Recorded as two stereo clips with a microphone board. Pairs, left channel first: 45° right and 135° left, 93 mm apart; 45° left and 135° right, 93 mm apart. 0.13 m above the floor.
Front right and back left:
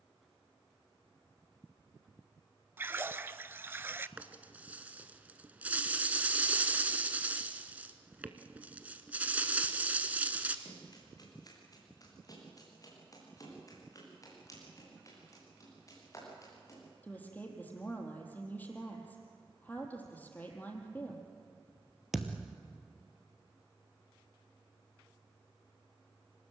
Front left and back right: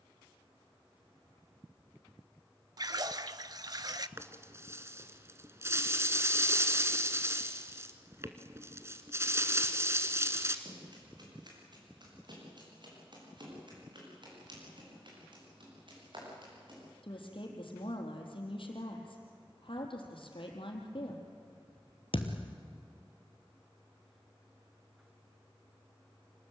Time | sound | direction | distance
2.8 | a splash | 165° right | 0.6 m
4.2 | a rattle | 165° right | 1.4 m
10.7 | running footsteps | 90° right | 7.5 m
17.0 | a woman speaking | 25° left | 4 m
22.1 | a thud | 50° left | 1.7 m